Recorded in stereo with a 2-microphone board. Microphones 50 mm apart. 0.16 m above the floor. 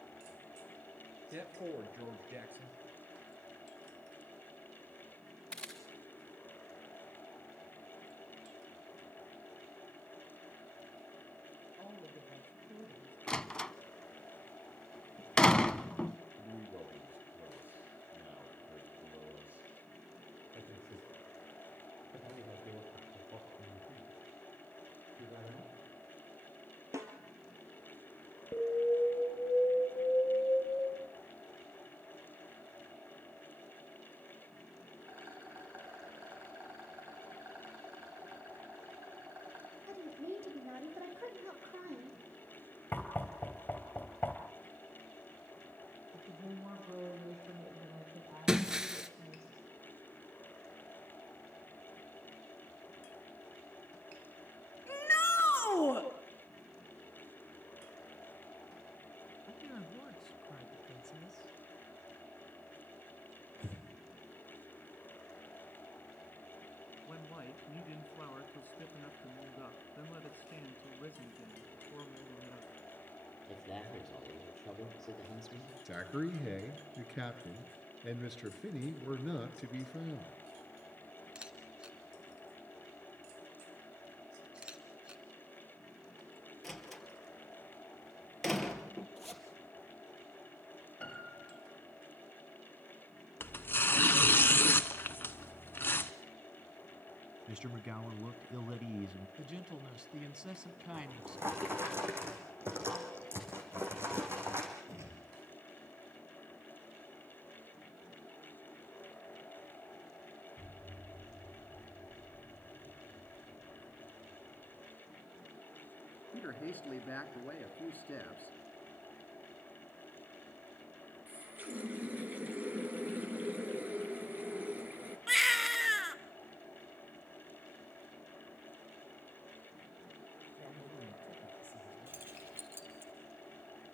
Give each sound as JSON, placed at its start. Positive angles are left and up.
{"t": 1.3, "sound": "a man speaking", "side_deg": -40, "distance_m": 3.0}
{"t": 5.5, "sound": "a camera shutter", "side_deg": 15, "distance_m": 3.0}
{"t": 11.8, "sound": "a woman speaking", "side_deg": -30, "distance_m": 4.0}
{"t": 13.3, "sound": "a door slam", "side_deg": 15, "distance_m": 0.7}
{"t": 16.4, "sound": "a man speaking", "side_deg": -35, "distance_m": 5.0}
{"t": 20.5, "sound": "a man speaking", "side_deg": -70, "distance_m": 7.0}
{"t": 26.9, "sound": "a snare drum", "side_deg": -75, "distance_m": 2.5}
{"t": 28.5, "sound": "an alarm", "side_deg": 50, "distance_m": 2.5}
{"t": 35.0, "sound": "a rattle", "side_deg": -60, "distance_m": 5.0}
{"t": 39.9, "sound": "a woman speaking", "side_deg": -55, "distance_m": 6.0}
{"t": 42.9, "sound": "knocking", "side_deg": 35, "distance_m": 2.5}
{"t": 46.1, "sound": "a woman speaking", "side_deg": -65, "distance_m": 5.5}
{"t": 48.5, "sound": "breaking glass", "side_deg": -10, "distance_m": 1.3}
{"t": 54.9, "sound": "a shout", "side_deg": 45, "distance_m": 1.9}
{"t": 59.5, "sound": "a woman speaking", "side_deg": 10, "distance_m": 2.0}
{"t": 63.5, "sound": "breathing", "side_deg": -45, "distance_m": 5.0}
{"t": 67.1, "sound": "a man speaking", "side_deg": 40, "distance_m": 1.7}
{"t": 73.5, "sound": "a man speaking", "side_deg": 10, "distance_m": 4.5}
{"t": 75.8, "sound": "a man speaking", "side_deg": -5, "distance_m": 2.5}
{"t": 81.3, "sound": "a camera shutter", "side_deg": -20, "distance_m": 2.0}
{"t": 86.6, "sound": "a door slam", "side_deg": 5, "distance_m": 2.5}
{"t": 89.2, "sound": "a zipper", "side_deg": 5, "distance_m": 4.0}
{"t": 91.0, "sound": "a piano", "side_deg": 25, "distance_m": 4.0}
{"t": 93.4, "sound": "tearing paper", "side_deg": 45, "distance_m": 0.9}
{"t": 97.5, "sound": "a man speaking", "side_deg": -20, "distance_m": 1.0}
{"t": 99.4, "sound": "a man speaking", "side_deg": -20, "distance_m": 1.0}
{"t": 100.9, "sound": "a drawer", "side_deg": -50, "distance_m": 3.5}
{"t": 104.9, "sound": "a whoosh", "side_deg": -70, "distance_m": 3.5}
{"t": 110.6, "sound": "an explosion", "side_deg": -20, "distance_m": 3.5}
{"t": 116.3, "sound": "a man speaking", "side_deg": 35, "distance_m": 2.0}
{"t": 121.3, "sound": "a running tap", "side_deg": -30, "distance_m": 1.5}
{"t": 125.3, "sound": "a baby crying", "side_deg": -5, "distance_m": 0.9}
{"t": 130.6, "sound": "a man speaking", "side_deg": -40, "distance_m": 8.0}
{"t": 132.1, "sound": "keys jangling", "side_deg": -45, "distance_m": 2.5}